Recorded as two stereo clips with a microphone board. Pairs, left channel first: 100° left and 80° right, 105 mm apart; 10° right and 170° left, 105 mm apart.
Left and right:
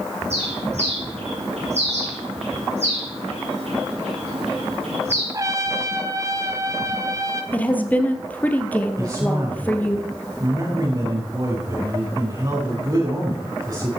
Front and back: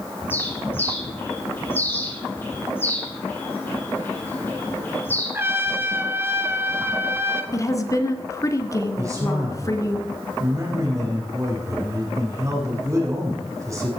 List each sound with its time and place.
0.3 s a bird: 80° right, 6 m
5.3 s a trumpet: 125° right, 1.2 m
7.5 s a woman speaking: 35° left, 1.8 m
9.0 s a man speaking: 130° right, 6 m